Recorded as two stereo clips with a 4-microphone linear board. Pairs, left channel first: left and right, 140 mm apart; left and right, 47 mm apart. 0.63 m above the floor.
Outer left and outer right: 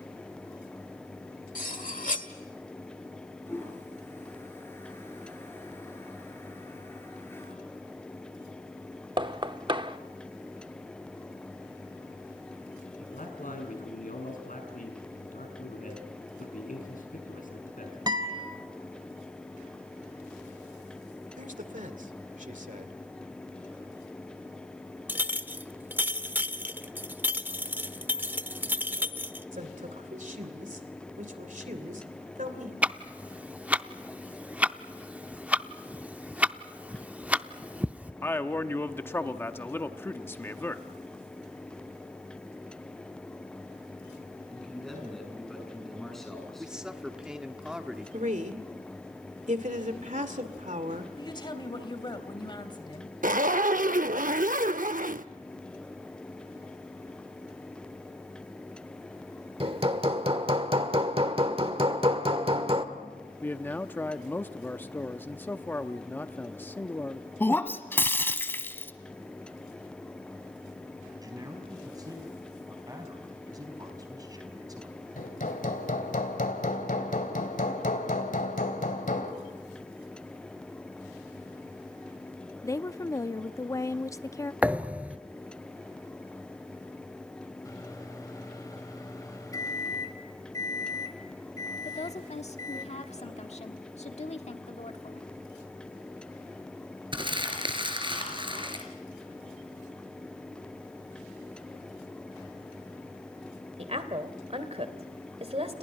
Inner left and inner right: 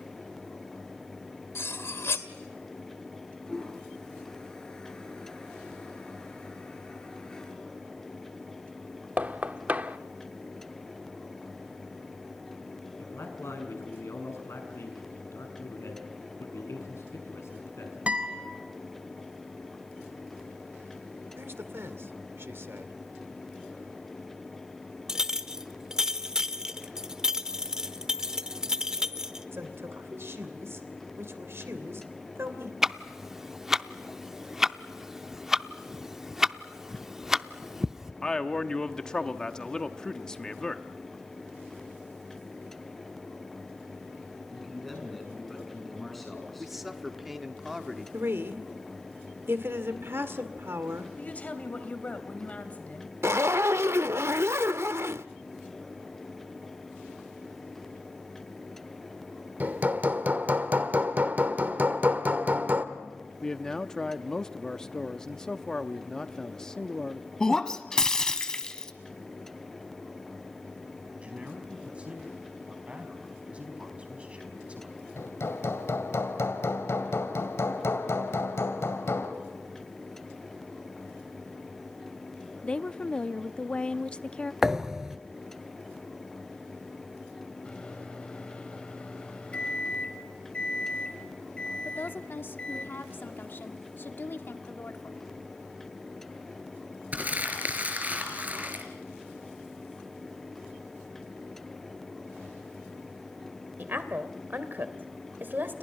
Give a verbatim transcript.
The fence, she said. Then took off his shoes, which were shoes going. I warn you of the trouble that a little prudence may avert. You condemn it, we but condemn ourselves. We suffer pain and poverty. Three. If it is a passive power... Will you tell me what you wrote when you answered it? We have now tried most of our stores, and so far we have not found a single article. Whoops! They were familiar with the way in which the character... But those of us who have some gumption should duly thank the Lord for it. The apple, uncooked, is less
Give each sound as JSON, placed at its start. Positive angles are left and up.
{"t": 1.6, "sound": "cutlery clinking", "side_deg": 70, "distance_m": 1.6}
{"t": 3.5, "sound": "a toilet flushing", "side_deg": 15, "distance_m": 3.5}
{"t": 9.2, "sound": "knocking", "side_deg": -35, "distance_m": 0.7}
{"t": 13.0, "sound": "a man speaking", "side_deg": 70, "distance_m": 5.5}
{"t": 18.1, "sound": "a guitar", "side_deg": -30, "distance_m": 3.5}
{"t": 21.4, "sound": "a man speaking", "side_deg": -65, "distance_m": 1.7}
{"t": 25.1, "sound": "a clink", "side_deg": -15, "distance_m": 0.8}
{"t": 29.5, "sound": "a woman speaking", "side_deg": -65, "distance_m": 3.0}
{"t": 32.8, "sound": "ticking", "side_deg": -10, "distance_m": 0.5}
{"t": 38.2, "sound": "a man speaking", "side_deg": 15, "distance_m": 1.0}
{"t": 44.5, "sound": "a man speaking", "side_deg": 0, "distance_m": 7.5}
{"t": 46.6, "sound": "a man speaking", "side_deg": -5, "distance_m": 1.6}
{"t": 48.1, "sound": "a woman speaking", "side_deg": -60, "distance_m": 2.0}
{"t": 51.2, "sound": "a woman speaking", "side_deg": 30, "distance_m": 2.5}
{"t": 53.2, "sound": "a zipper", "side_deg": -75, "distance_m": 0.5}
{"t": 59.6, "sound": "hammering", "side_deg": -40, "distance_m": 1.4}
{"t": 63.4, "sound": "a man speaking", "side_deg": 15, "distance_m": 0.7}
{"t": 67.4, "sound": "breaking glass", "side_deg": 15, "distance_m": 1.2}
{"t": 71.2, "sound": "a man speaking", "side_deg": -25, "distance_m": 4.5}
{"t": 75.2, "sound": "hammering", "side_deg": 75, "distance_m": 2.0}
{"t": 82.6, "sound": "a woman speaking", "side_deg": 20, "distance_m": 0.5}
{"t": 84.6, "sound": "a thud", "side_deg": -10, "distance_m": 0.9}
{"t": 87.7, "sound": "a microwave", "side_deg": 25, "distance_m": 3.0}
{"t": 91.8, "sound": "a woman speaking", "side_deg": 50, "distance_m": 1.5}
{"t": 97.1, "sound": "crumpling", "side_deg": -35, "distance_m": 4.0}
{"t": 103.8, "sound": "a woman speaking", "side_deg": -50, "distance_m": 2.5}